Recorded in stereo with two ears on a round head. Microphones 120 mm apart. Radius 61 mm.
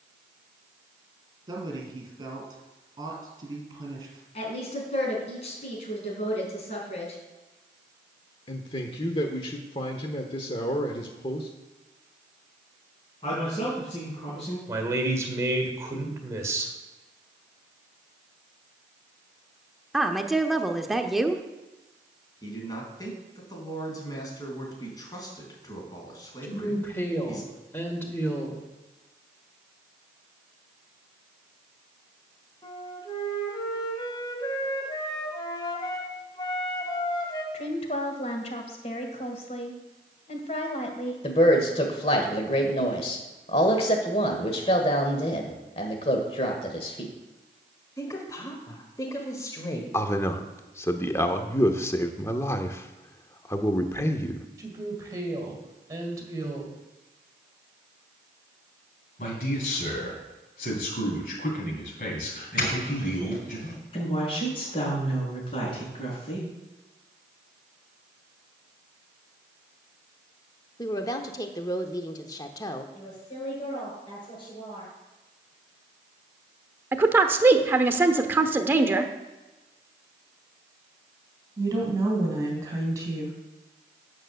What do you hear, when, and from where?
1.5 s a man speaking: 30° right (ahead or behind), 3.5 m
4.3 s a woman speaking: 45° left (ahead or behind), 4.5 m
8.5 s a man speaking: 40° left (ahead or behind), 1.0 m
13.2 s a man speaking: 35° left (ahead or behind), 4.5 m
14.7 s a man speaking: 20° right (ahead or behind), 1.7 m
19.9 s a woman speaking: centre (ahead or behind), 0.8 m
22.4 s a man speaking: 25° left (ahead or behind), 4 m
26.4 s a woman speaking: 15° left (ahead or behind), 1.8 m
32.6 s a flute: 30° left (ahead or behind), 2 m
37.5 s a woman speaking: 50° left (ahead or behind), 2 m
41.2 s a man speaking: 40° left (ahead or behind), 1.4 m
48.0 s a woman speaking: 30° left (ahead or behind), 1.5 m
49.9 s a man speaking: 20° left (ahead or behind), 0.8 m
54.6 s a woman speaking: 25° right (ahead or behind), 2 m
59.2 s a man speaking: 70° left (ahead or behind), 3 m
62.6 s a doorbell: 75° left (ahead or behind), 4.5 m
63.9 s a woman speaking: 40° left (ahead or behind), 5.5 m
70.8 s a woman speaking: 25° left (ahead or behind), 0.8 m
73.0 s a woman speaking: 30° left (ahead or behind), 6.5 m
76.9 s a woman speaking: 15° right (ahead or behind), 0.9 m
81.6 s a woman speaking: 25° right (ahead or behind), 2.5 m